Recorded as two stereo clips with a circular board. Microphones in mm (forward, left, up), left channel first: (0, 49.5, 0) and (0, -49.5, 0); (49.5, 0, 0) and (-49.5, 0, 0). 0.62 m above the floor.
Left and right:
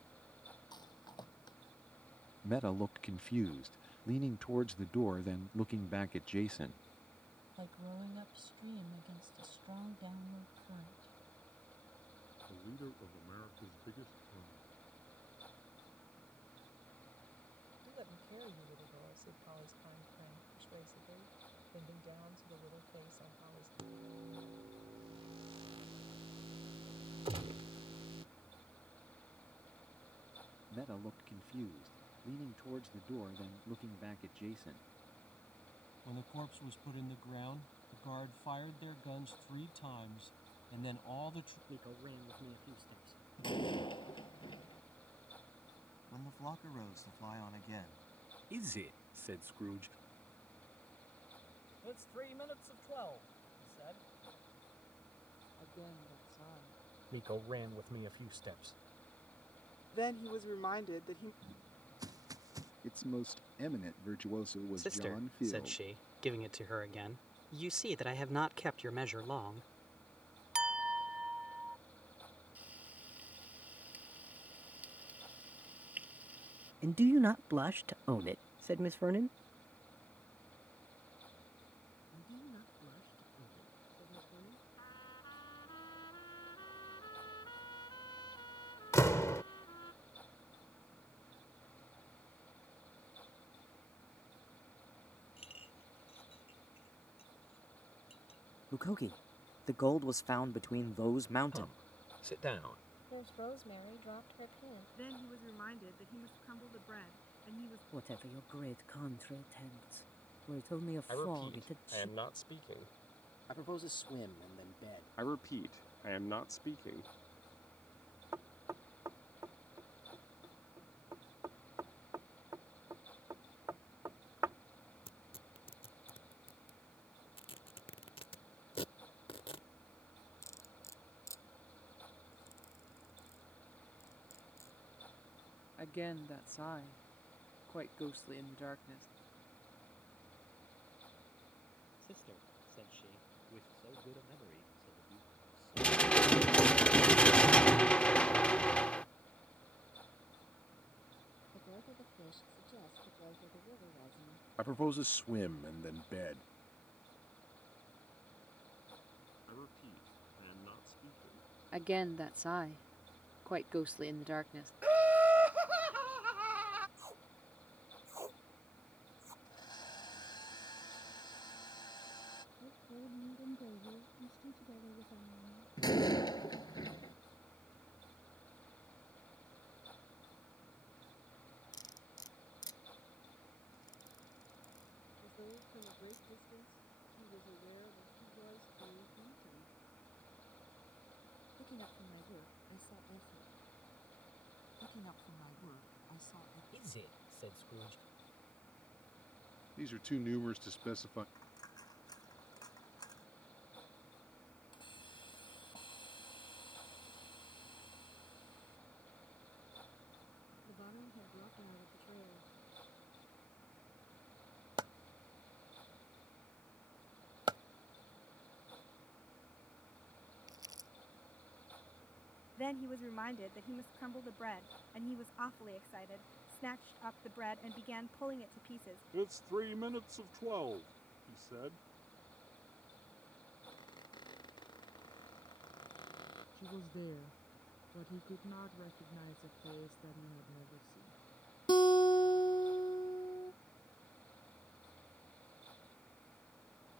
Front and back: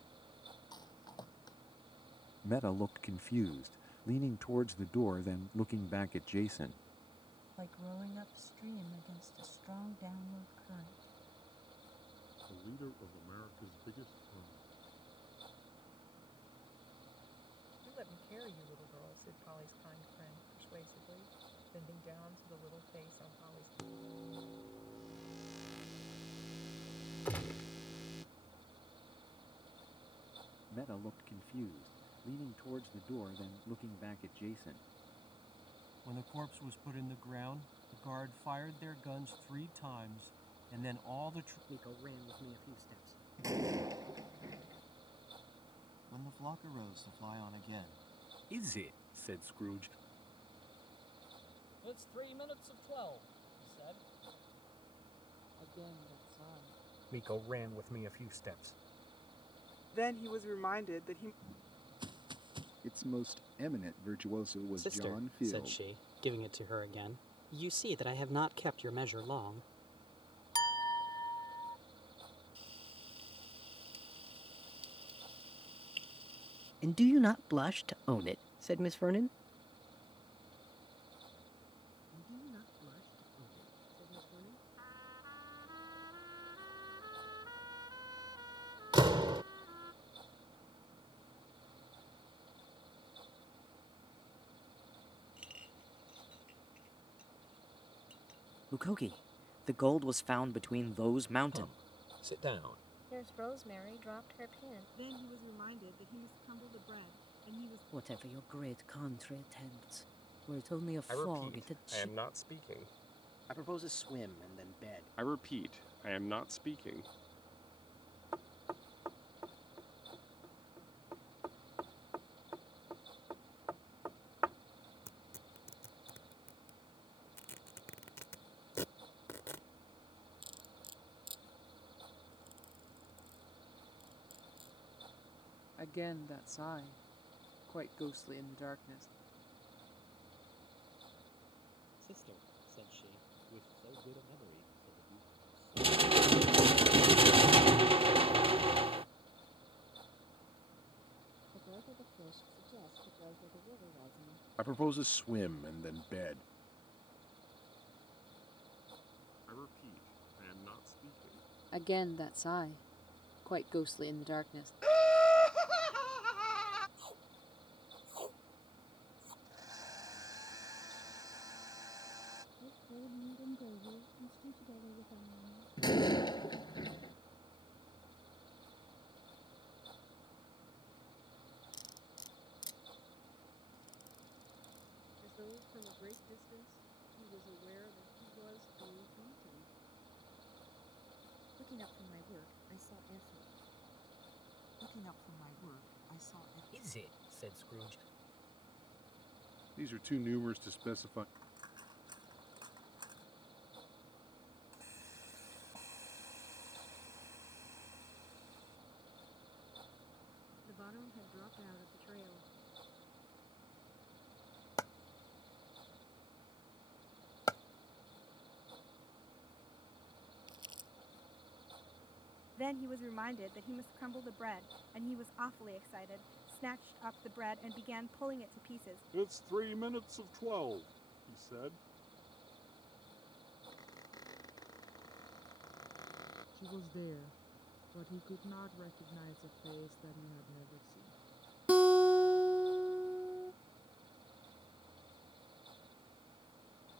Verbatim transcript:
Meta looked confused, leaning towards the door, then looking back at Jason. Like rowing upstream against a strong downward current. The leader of America's biggest army. You let me carry you, little girl, said Polly's kind friend persuasively, bending down to the little face on Polly's knee. Meta looked confused, leaning towards the door, then looking back at Jason. When the corpse was put in the ground, the guard fired their guns three times, and then all the... Nico ran with me a few steps. When the flock arose to fly on again. Is it? Said Scrooge. It's three minutes of twelve, he said. Again, it's on. Miko ran with me a few steps. Then he was reminded that he... Its most eminent virtuoso was Sister, John Field, said she, giving it to her again. You see that I have not kept your measure long. And do you not blush to own it, said Miss Vernon. And do you not blush to own it, said Miss Vernon. Mukoki, the gold was found between those mountains. Oh, sit down. Nurse Rosemary dropped her pen. Then he was reminded that he must crumble the bread, and he was... Whatever your great country attempts, were it only a I fog... repeat, I am not speaking. I propose a swim and then bed. I repeat, I am not speaking. Again, that sigh, quite ghostly in the darkness. Sister, said she, with so good a memory, The growth of the fish suggests the growth of the river rising. I propose a swim and then bed. I repeat, I am not speaking. Again, that sigh, quite ghostly in the darkness. From a great distance, he was aware that he was being eaten. Looking up from my work, I saw Ethel. Looking up from my work, I saw Ethel. Is it? Said Scrooge. These are too numerous to specify. The bottom had dropped out of the trail. Then he was reminded that he must crumble the bread, and he was awfully excited, snatched up the bread and began pulling it to pieces. It's three minutes of twelve, he said. She was there, but he could not recognize a face that he had never seen.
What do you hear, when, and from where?
0.7 s a rattle: 45° left
2.4 s a man speaking: 20° left
7.6 s a woman speaking: 125° right
12.5 s a man speaking: 40° left
17.8 s a woman speaking: 110° right
23.8 s a microwave: 90° right
27.2 s a gunshot: 70° right
30.7 s a man speaking: 25° right
36.0 s a man speaking: 115° left
41.7 s a man speaking: 125° right
43.4 s a door slam: 125° left
46.1 s a man speaking: 145° left
48.5 s a man speaking: 135° right
51.8 s a man speaking: 25° left
55.6 s a woman speaking: 145° left
57.1 s a man speaking: 125° right
59.9 s a woman speaking: 65° left
61.4 s footsteps: 140° right; by 62.7 s 145° right
62.8 s a man speaking: 140° left
64.8 s a man speaking: 170° right
70.5 s a clink: 15° right
72.5 s frying: 165° right
76.8 s a man speaking: 100° right
82.1 s a man speaking: 130° left
84.8 s a trumpet: 130° left
88.9 s a door slam: 150° left
95.4 s a clink: 100° left
98.7 s a man speaking: 100° left
101.5 s a man speaking: 165° left
103.1 s a woman speaking: 95° left
105.0 s a woman speaking: 165° left
107.9 s a woman speaking: 95° left
111.1 s a man speaking: 60° left
113.5 s a man speaking: 80° left
115.2 s a man speaking: 80° left
118.3 s knocking: 130° right
125.1 s tearing paper: 65° left
130.4 s cutlery clinking: 150° left
135.8 s a woman speaking: 35° left
142.0 s a man speaking: 165° left
143.5 s a man speaking: straight behind
145.8 s dishes clattering: 170° left
151.5 s a woman speaking: 130° left
154.6 s a man speaking: 50° left
159.5 s a man speaking: 65° left
161.7 s a woman speaking: 15° right
164.8 s laughter: 65° right
167.0 s tape being pulled: 150° right
169.4 s a blender: 130° left
172.6 s a woman speaking: 40° left
175.8 s a door slam: 45° left
181.7 s cutlery clinking: 45° left
185.2 s a woman speaking: 125° left
191.6 s a woman speaking: 125° left
194.8 s a woman speaking: 50° left
196.7 s a man speaking: 90° left
199.8 s a man speaking: 155° left
201.3 s a dropped coin: 140° left
204.7 s a hiss: 120° left
210.7 s a woman speaking: 105° left
214.8 s chopping: 50° right
220.5 s crumpling: 140° right
222.6 s a woman speaking: 140° left
229.1 s a man speaking: 135° right
233.7 s a squeak: 50° left
236.6 s a woman speaking: 50° left
241.7 s a guitar: 110° left